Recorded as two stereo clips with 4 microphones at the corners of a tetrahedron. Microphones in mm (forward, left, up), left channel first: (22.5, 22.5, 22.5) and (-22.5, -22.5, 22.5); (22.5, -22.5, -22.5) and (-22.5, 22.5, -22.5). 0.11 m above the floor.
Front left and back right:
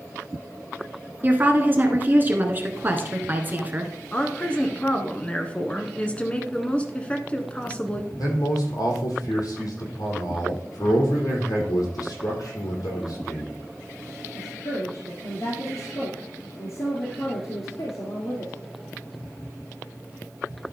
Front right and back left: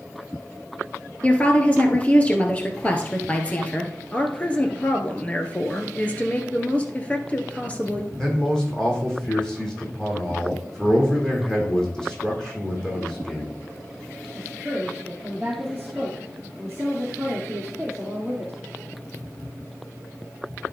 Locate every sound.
1.2 s a woman speaking: 100° right, 1.6 m
4.1 s a woman speaking: 5° right, 1.2 m
8.1 s a man speaking: 35° left, 4 m
14.3 s a woman speaking: 45° left, 2 m